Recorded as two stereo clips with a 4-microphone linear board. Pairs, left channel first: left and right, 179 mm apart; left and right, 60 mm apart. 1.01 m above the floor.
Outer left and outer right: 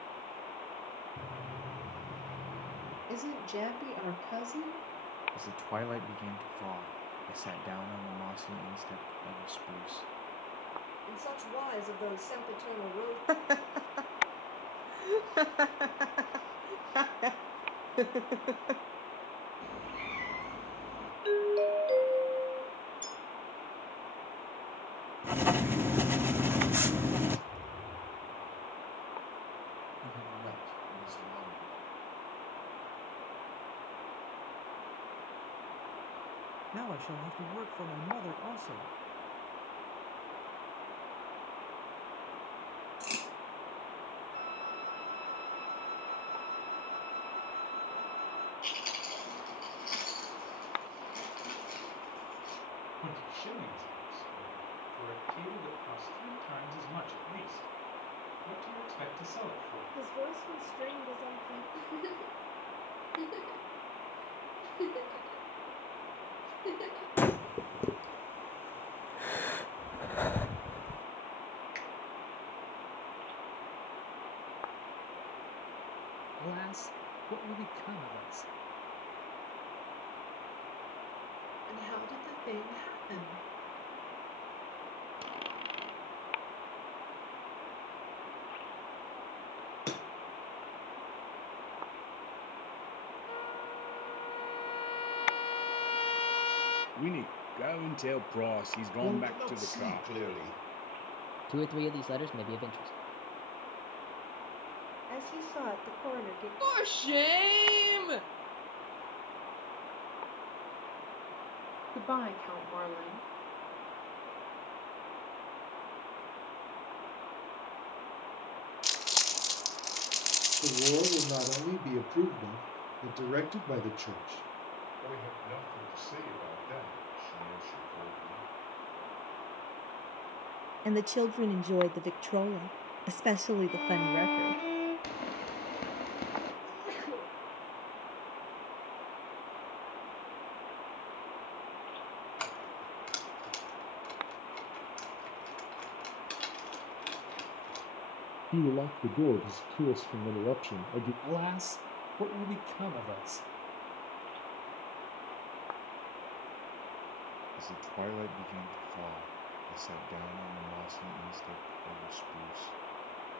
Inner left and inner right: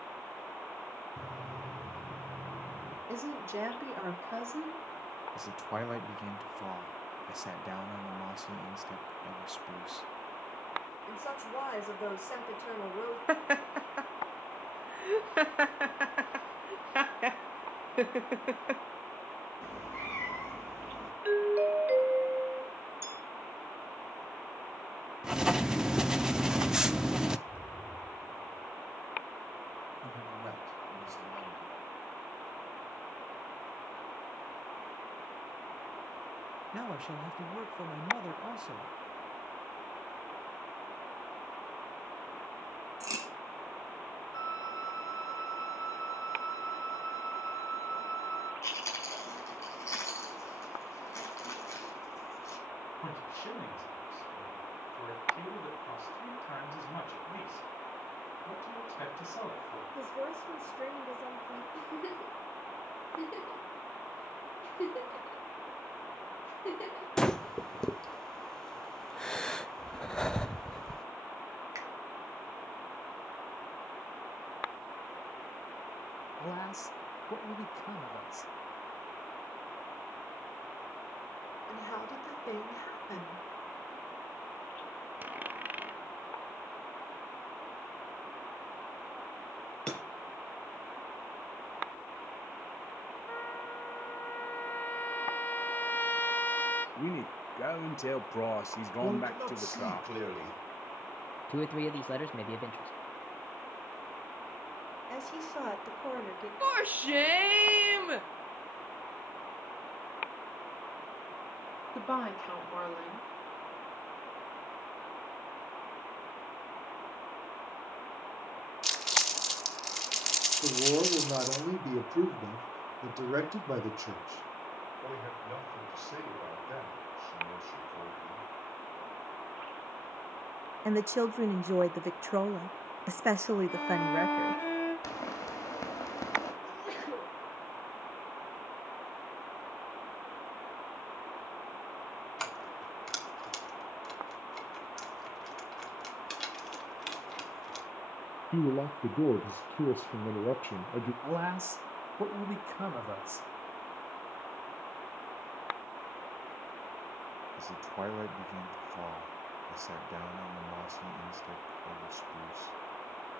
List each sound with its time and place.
1.2 s footsteps: 5° left (ahead or behind), 2.5 m; by 3.0 s 40° left (ahead or behind), 1.9 m
3.1 s a woman speaking: 45° right (ahead or behind), 2 m
5.3 s a man speaking: 5° right (ahead or behind), 0.8 m
11.1 s a woman speaking: 35° left (ahead or behind), 3.5 m
13.3 s laughter: 25° right (ahead or behind), 0.6 m
19.6 s a cat meowing: 35° left (ahead or behind), 7 m
21.2 s a doorbell: 30° right (ahead or behind), 0.7 m
23.0 s a bell: 45° right (ahead or behind), 1.8 m
25.2 s writing: 10° right (ahead or behind), 0.6 m
27.5 s an explosion: 25° right (ahead or behind), 4.5 m
30.0 s a man speaking: 60° right (ahead or behind), 5 m
36.7 s a man speaking: 15° right (ahead or behind), 0.9 m
43.0 s a crack: 80° right, 3.5 m
44.3 s a flute: 80° left, 2.5 m
48.6 s chewing: 55° left (ahead or behind), 6.5 m
53.0 s a man speaking: 40° left (ahead or behind), 7 m
60.0 s a woman speaking: 45° right (ahead or behind), 2.5 m
61.7 s a giggle: 25° left (ahead or behind), 4 m
67.2 s breathing: 10° left (ahead or behind), 0.5 m
71.8 s a finger snap: 75° right (ahead or behind), 2.5 m
76.4 s a man speaking: 75° left (ahead or behind), 0.9 m
81.7 s a woman speaking: 65° left (ahead or behind), 3 m
85.2 s a dropped coin: 30° right (ahead or behind), 0.6 m
89.9 s breaking glass: 15° left (ahead or behind), 6 m
93.3 s a trumpet: 30° left (ahead or behind), 0.7 m
97.0 s a man speaking: 60° left (ahead or behind), 0.7 m
99.0 s a man speaking: 50° right (ahead or behind), 3 m
101.5 s a man speaking: 30° left (ahead or behind), 0.6 m
105.1 s a woman speaking: 10° right (ahead or behind), 2.5 m
106.6 s a shout: 30° right (ahead or behind), 1.1 m
112.0 s a woman speaking: 10° left (ahead or behind), 2.5 m
118.8 s crumpling: centre (ahead or behind), 1.7 m
120.6 s a man speaking: 85° right, 1.9 m
125.0 s a man speaking: 65° right (ahead or behind), 5 m
130.8 s a woman speaking: 45° right (ahead or behind), 0.6 m
133.7 s a violin: 40° left (ahead or behind), 3 m
135.0 s a pop: 65° left (ahead or behind), 2.5 m
136.6 s a sneeze: 15° left (ahead or behind), 2 m
142.4 s keys jangling: 5° left (ahead or behind), 2 m
148.5 s a man speaking: 35° left (ahead or behind), 0.7 m
151.2 s a man speaking: 40° right (ahead or behind), 1.3 m
157.6 s a man speaking: 55° right (ahead or behind), 0.8 m